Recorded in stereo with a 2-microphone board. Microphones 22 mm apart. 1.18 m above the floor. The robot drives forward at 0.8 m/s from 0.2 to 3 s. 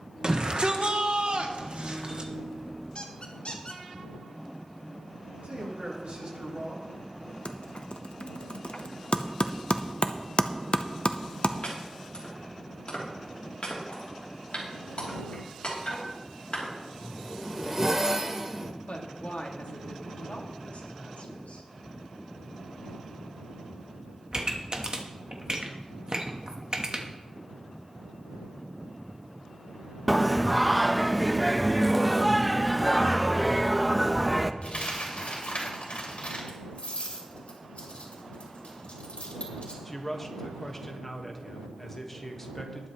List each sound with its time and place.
0.2 s a shout: 45° right (ahead or behind), 1.4 m
3.0 s a squeak: 60° left (ahead or behind), 1.3 m
5.4 s a man speaking: 65° right (ahead or behind), 5.5 m
7.5 s typing on a keyboard: 50° left (ahead or behind), 0.7 m
11.6 s chopping: 55° left (ahead or behind), 3 m
17.0 s a zipper: 20° right (ahead or behind), 1.0 m
18.9 s a woman speaking: 85° left, 2 m
24.3 s a pop: 35° right (ahead or behind), 1.2 m
30.1 s singing: 5° left (ahead or behind), 0.5 m
34.6 s a dropped coin: 75° left (ahead or behind), 2.5 m
39.9 s a man speaking: 15° left (ahead or behind), 1.4 m